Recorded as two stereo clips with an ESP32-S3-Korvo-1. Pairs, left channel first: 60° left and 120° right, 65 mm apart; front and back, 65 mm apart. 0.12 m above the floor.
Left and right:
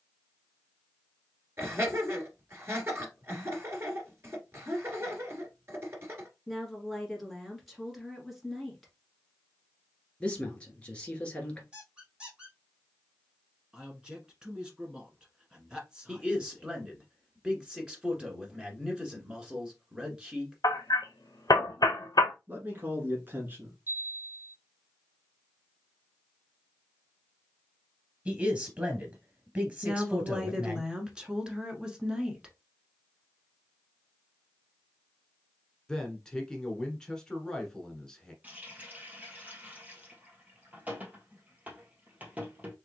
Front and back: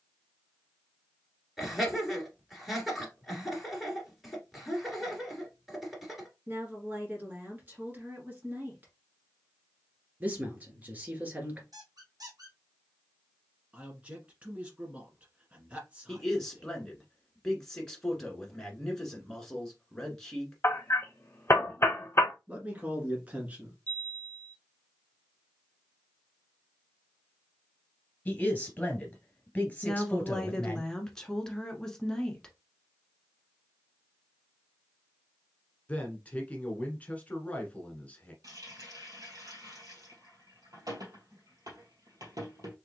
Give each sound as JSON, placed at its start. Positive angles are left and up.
{"t": 1.6, "sound": "laughter", "azimuth_deg": -90, "distance_m": 1.6}
{"t": 6.5, "sound": "a woman speaking", "azimuth_deg": 150, "distance_m": 1.9}
{"t": 10.2, "sound": "a man speaking", "azimuth_deg": 125, "distance_m": 1.7}
{"t": 11.7, "sound": "a squeak", "azimuth_deg": 165, "distance_m": 2.5}
{"t": 13.7, "sound": "a man speaking", "azimuth_deg": -175, "distance_m": 1.4}
{"t": 16.1, "sound": "a man speaking", "azimuth_deg": -65, "distance_m": 1.5}
{"t": 20.6, "sound": "hammering", "azimuth_deg": 50, "distance_m": 0.9}
{"t": 22.5, "sound": "a man speaking", "azimuth_deg": -135, "distance_m": 1.7}
{"t": 23.9, "sound": "a chime", "azimuth_deg": -65, "distance_m": 1.4}
{"t": 28.2, "sound": "a man speaking", "azimuth_deg": -60, "distance_m": 1.8}
{"t": 29.8, "sound": "a woman speaking", "azimuth_deg": -60, "distance_m": 1.1}
{"t": 35.9, "sound": "a man speaking", "azimuth_deg": 0, "distance_m": 1.2}
{"t": 38.4, "sound": "a running tap", "azimuth_deg": 175, "distance_m": 1.9}